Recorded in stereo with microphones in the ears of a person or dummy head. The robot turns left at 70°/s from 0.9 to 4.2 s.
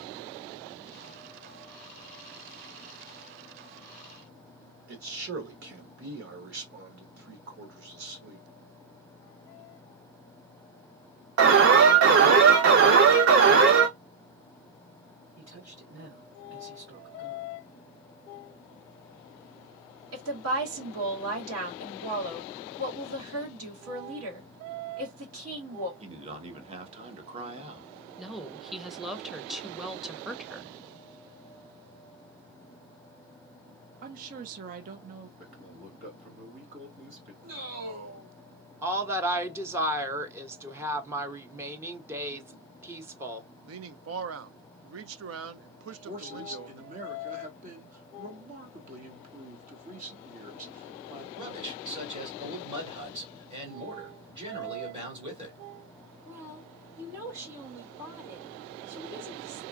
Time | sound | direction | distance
4.9 | a man speaking | 70° right (ahead or behind) | 1.1 m
11.4 | an alarm | 70° right (ahead or behind) | 0.8 m
15.4 | a man speaking | 80° right | 1.3 m
20.1 | a woman speaking | 80° right | 2 m
26.0 | a man speaking | 25° right (ahead or behind) | 1.0 m
28.2 | a woman speaking | 5° left (ahead or behind) | 0.7 m
34.0 | a woman speaking | 40° right (ahead or behind) | 0.6 m
35.4 | a man speaking | 65° right (ahead or behind) | 1.9 m
37.4 | a man speaking | 75° right (ahead or behind) | 1.8 m
38.8 | a woman speaking | 5° right (ahead or behind) | 0.6 m
43.7 | a man speaking | 75° right (ahead or behind) | 0.5 m
45.9 | a man speaking | 40° right (ahead or behind) | 1.3 m
51.4 | a man speaking | 25° right (ahead or behind) | 1.5 m
56.2 | a woman speaking | 55° right (ahead or behind) | 1.4 m